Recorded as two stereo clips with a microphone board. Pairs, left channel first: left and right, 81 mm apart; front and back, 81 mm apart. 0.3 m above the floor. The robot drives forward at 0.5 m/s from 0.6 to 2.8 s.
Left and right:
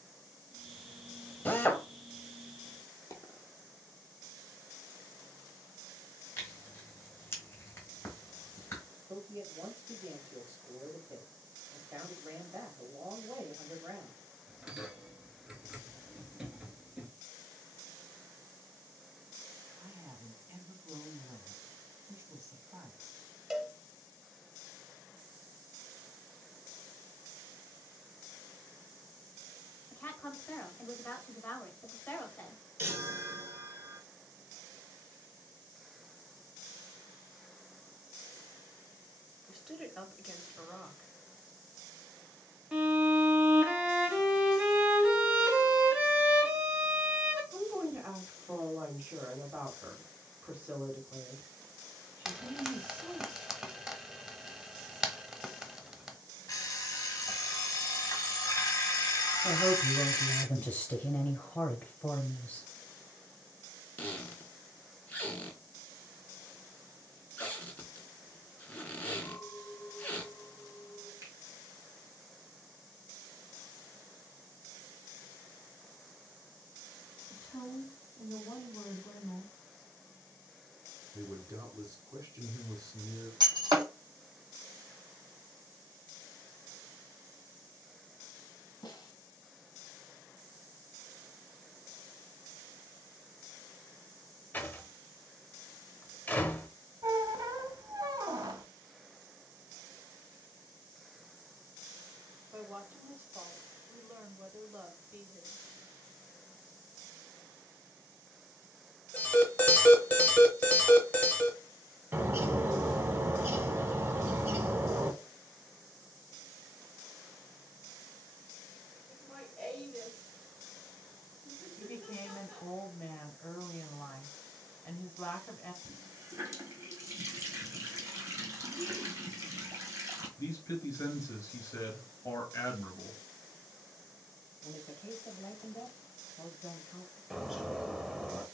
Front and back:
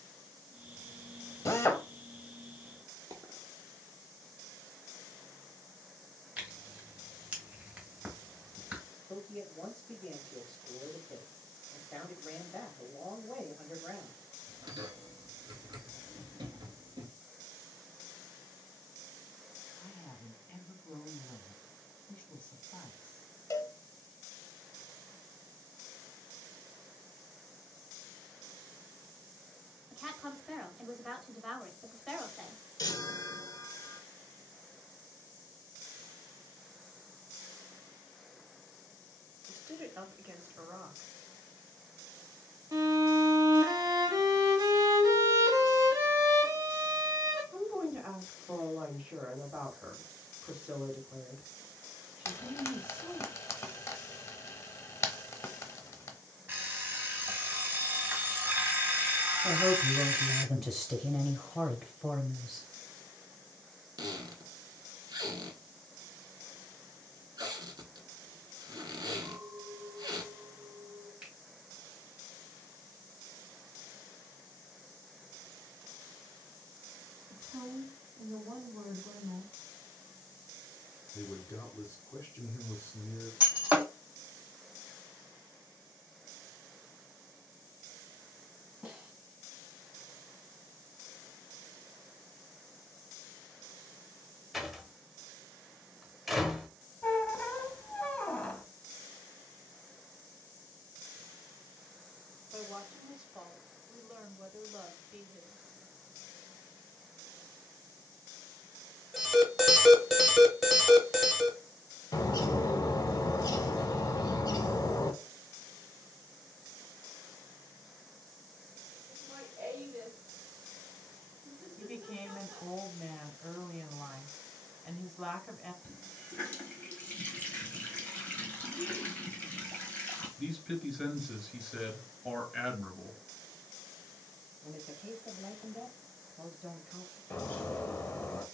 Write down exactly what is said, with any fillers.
Hopi at once began to explore the pit and found it ran back a long way underground. I have an ever-growing lamp which will suffice. A cat caught a sparrow and was about to devour it, but the sparrow said, He stood it up against a rock. I'm going to ask Fräulein Schuren about her, Priscilla declared. She's made me so... I hope you won't allow them to stick in any horrid foreigners. Tell me in the one word, Grandma. They would doubtless question him with sneer. By watching his fault, we learn whether love be his. He became an old man early in life, and his lack of empathy. These pithy sentences, he said, are admirable. When it's a case of life and death, calls don't count.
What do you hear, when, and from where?
1.4 s a drill: 30° left, 0.6 m; by 1.8 s 50° left, 0.5 m
3.1 s a dropped coin: 140° left, 1.4 m
6.4 s tearing paper: 120° left, 1.4 m
9.1 s a man speaking: 80° right, 1.8 m
14.5 s a bell: 170° right, 1.0 m
19.8 s a woman speaking: 60° right, 1.8 m
23.5 s a cowbell: 10° right, 0.5 m
29.9 s a woman speaking: 95° left, 0.9 m
32.8 s a chime: 35° right, 0.5 m
39.5 s a woman speaking: 175° right, 1.0 m
42.7 s a violin: 165° right, 1.4 m
47.5 s a woman speaking: 130° right, 1.3 m
52.2 s frying: 15° right, 0.6 m
56.5 s an alarm clock: 120° left, 1.2 m
59.4 s a woman speaking: 85° left, 0.9 m
64.0 s a squeak: 160° left, 1.0 m
69.2 s a clink: 150° left, 2 m
71.2 s a finger snap: 100° right, 1.7 m
77.3 s a woman speaking: 140° left, 2.0 m
81.1 s a man speaking: 60° right, 1.7 m
83.4 s breaking glass: 105° right, 2 m
88.8 s a snare drum: 105° left, 1.1 m
94.5 s a door slam: 95° left, 0.6 m
97.0 s a squeak: 70° right, 0.5 m
102.5 s a woman speaking: 115° right, 0.9 m
109.1 s an alarm: 95° left, 1.0 m
112.1 s a bird: 35° right, 0.5 m
119.1 s laughter: 165° left, 1.2 m
121.8 s a woman speaking: 85° left, 0.9 m
125.8 s a running tap: 65° right, 1.2 m
130.4 s a man speaking: 95° left, 1.4 m
134.6 s a woman speaking: 120° left, 1.2 m
137.3 s a bird: 10° right, 0.6 m